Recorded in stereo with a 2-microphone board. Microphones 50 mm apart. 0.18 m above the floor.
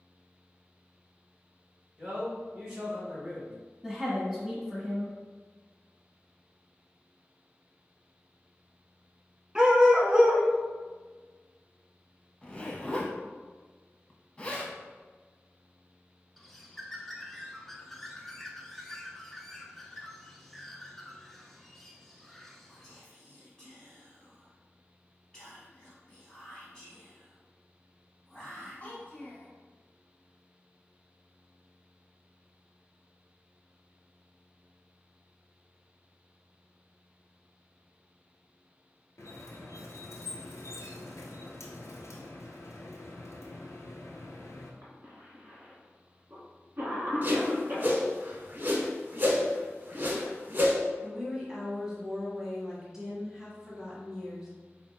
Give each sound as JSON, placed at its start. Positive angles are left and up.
{"t": 2.0, "sound": "a man speaking", "side_deg": -5, "distance_m": 1.2}
{"t": 3.8, "sound": "a woman speaking", "side_deg": -5, "distance_m": 1.2}
{"t": 9.6, "sound": "a dog barking", "side_deg": -15, "distance_m": 0.6}
{"t": 12.4, "sound": "a zipper", "side_deg": 20, "distance_m": 0.6}
{"t": 16.4, "sound": "a bird", "side_deg": 5, "distance_m": 0.5}
{"t": 22.7, "sound": "whispering", "side_deg": 15, "distance_m": 1.0}
{"t": 28.8, "sound": "a child speaking", "side_deg": 30, "distance_m": 1.3}
{"t": 39.2, "sound": "a squeak", "side_deg": 75, "distance_m": 0.6}
{"t": 44.8, "sound": "a cough", "side_deg": -40, "distance_m": 1.9}
{"t": 47.2, "sound": "a whoosh", "side_deg": -40, "distance_m": 0.8}
{"t": 51.0, "sound": "a woman speaking", "side_deg": -10, "distance_m": 1.2}